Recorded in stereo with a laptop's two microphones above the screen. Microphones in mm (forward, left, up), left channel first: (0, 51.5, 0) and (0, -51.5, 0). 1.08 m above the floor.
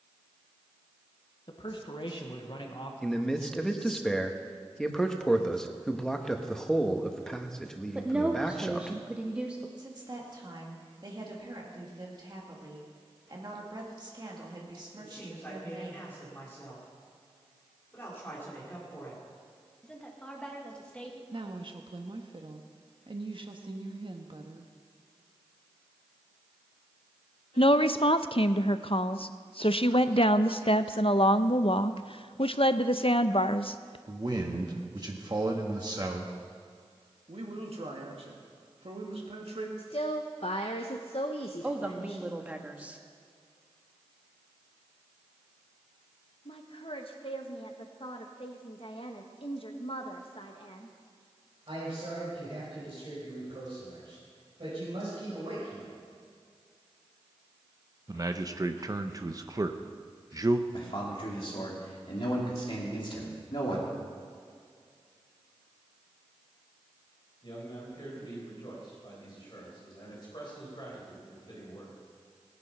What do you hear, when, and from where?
1.5 s a man speaking: 50° left (ahead or behind), 1.2 m
3.0 s a man speaking: 5° left (ahead or behind), 1.3 m
8.0 s a woman speaking: 10° right (ahead or behind), 0.7 m
9.8 s a woman speaking: 45° right (ahead or behind), 2.0 m
15.0 s a man speaking: 20° left (ahead or behind), 2.5 m
19.8 s a woman speaking: 10° left (ahead or behind), 1.5 m
21.3 s a woman speaking: 55° right (ahead or behind), 1.2 m
27.6 s a woman speaking: 60° left (ahead or behind), 0.6 m
34.1 s a man speaking: 40° right (ahead or behind), 1.5 m
37.3 s a man speaking: 75° right (ahead or behind), 2.0 m
39.8 s a woman speaking: 65° left (ahead or behind), 0.7 m
41.6 s a woman speaking: 15° right (ahead or behind), 1.4 m
46.5 s a woman speaking: 60° left (ahead or behind), 1.4 m
51.7 s a man speaking: 55° right (ahead or behind), 5 m
58.1 s a man speaking: 35° right (ahead or behind), 0.6 m
60.7 s a man speaking: 55° left (ahead or behind), 2.5 m
67.4 s a man speaking: 45° left (ahead or behind), 4 m